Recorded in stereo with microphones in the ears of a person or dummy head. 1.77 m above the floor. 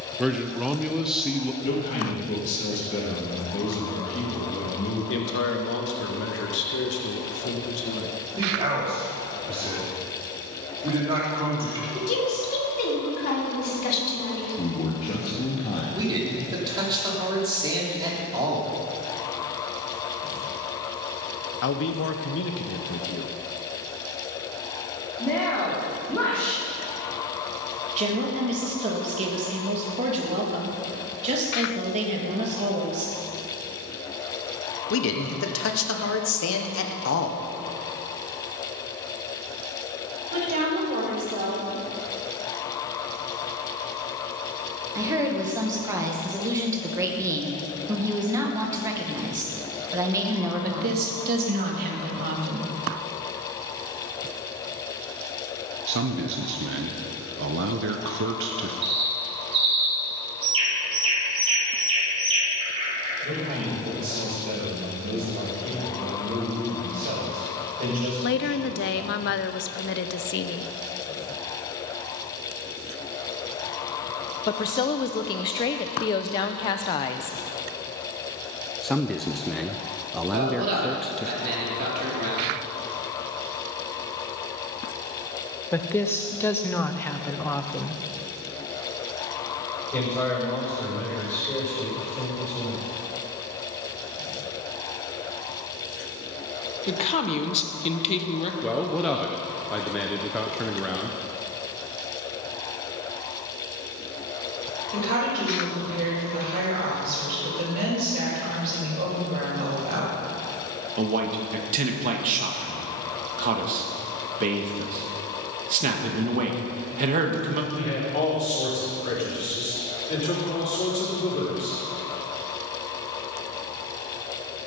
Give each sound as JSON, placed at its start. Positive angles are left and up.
{"t": 0.2, "sound": "a man speaking", "side_deg": -5, "distance_m": 0.8}
{"t": 1.6, "sound": "a man speaking", "side_deg": 40, "distance_m": 3.5}
{"t": 5.1, "sound": "a man speaking", "side_deg": 75, "distance_m": 1.8}
{"t": 8.4, "sound": "a man speaking", "side_deg": -25, "distance_m": 4.5}
{"t": 11.9, "sound": "a woman speaking", "side_deg": 50, "distance_m": 5.5}
{"t": 14.6, "sound": "a man speaking", "side_deg": 30, "distance_m": 2.5}
{"t": 15.9, "sound": "a man speaking", "side_deg": -25, "distance_m": 4.5}
{"t": 21.6, "sound": "a man speaking", "side_deg": 70, "distance_m": 1.1}
{"t": 25.2, "sound": "a woman speaking", "side_deg": 10, "distance_m": 4.0}
{"t": 28.0, "sound": "a woman speaking", "side_deg": -35, "distance_m": 2.5}
{"t": 34.9, "sound": "a man speaking", "side_deg": 75, "distance_m": 1.6}
{"t": 40.3, "sound": "a woman speaking", "side_deg": -50, "distance_m": 6.5}
{"t": 45.0, "sound": "a woman speaking", "side_deg": -15, "distance_m": 2.0}
{"t": 50.6, "sound": "a woman speaking", "side_deg": -50, "distance_m": 2.0}
{"t": 55.9, "sound": "a man speaking", "side_deg": -65, "distance_m": 1.1}
{"t": 58.8, "sound": "a bird", "side_deg": -30, "distance_m": 7.0}
{"t": 63.2, "sound": "a man speaking", "side_deg": -45, "distance_m": 7.0}
{"t": 68.2, "sound": "a woman speaking", "side_deg": 60, "distance_m": 0.8}
{"t": 74.5, "sound": "a woman speaking", "side_deg": 25, "distance_m": 0.7}
{"t": 78.8, "sound": "a man speaking", "side_deg": 0, "distance_m": 0.5}
{"t": 80.3, "sound": "a man speaking", "side_deg": -50, "distance_m": 5.0}
{"t": 85.7, "sound": "a woman speaking", "side_deg": 15, "distance_m": 1.0}
{"t": 89.9, "sound": "a man speaking", "side_deg": 10, "distance_m": 6.5}
{"t": 96.9, "sound": "a man speaking", "side_deg": 40, "distance_m": 1.3}
{"t": 98.6, "sound": "a man speaking", "side_deg": 5, "distance_m": 0.7}
{"t": 104.9, "sound": "a woman speaking", "side_deg": -40, "distance_m": 6.0}
{"t": 111.0, "sound": "a man speaking", "side_deg": -45, "distance_m": 1.6}
{"t": 117.7, "sound": "a man speaking", "side_deg": 35, "distance_m": 6.0}